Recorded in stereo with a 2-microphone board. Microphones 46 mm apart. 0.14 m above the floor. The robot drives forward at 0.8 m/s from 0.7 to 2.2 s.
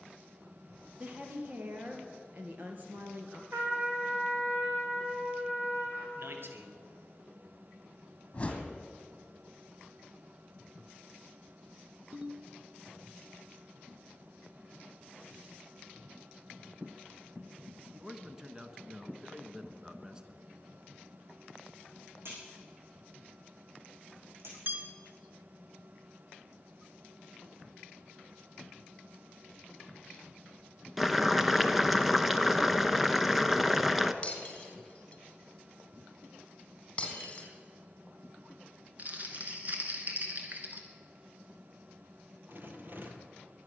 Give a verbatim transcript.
The heavy hair and the unsmiling eyes. nineteen. The oarsmen turned out to know very little about wrestling.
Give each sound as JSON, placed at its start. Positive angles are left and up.
{"t": 1.0, "sound": "a woman speaking", "side_deg": -35, "distance_m": 3.0}
{"t": 3.5, "sound": "a trumpet", "side_deg": -70, "distance_m": 4.0}
{"t": 6.2, "sound": "a man speaking", "side_deg": -65, "distance_m": 2.5}
{"t": 8.3, "sound": "a whoosh", "side_deg": 30, "distance_m": 2.5}
{"t": 12.1, "sound": "a ringtone", "side_deg": -20, "distance_m": 1.2}
{"t": 17.9, "sound": "a man speaking", "side_deg": -20, "distance_m": 1.2}
{"t": 22.2, "sound": "a crack", "side_deg": -70, "distance_m": 7.0}
{"t": 24.7, "sound": "a bell", "side_deg": -50, "distance_m": 1.2}
{"t": 31.0, "sound": "boiling", "side_deg": -5, "distance_m": 0.7}
{"t": 34.2, "sound": "breaking glass", "side_deg": 25, "distance_m": 2.5}
{"t": 39.0, "sound": "crumpling", "side_deg": -40, "distance_m": 2.0}
{"t": 42.5, "sound": "a rattle", "side_deg": -55, "distance_m": 1.8}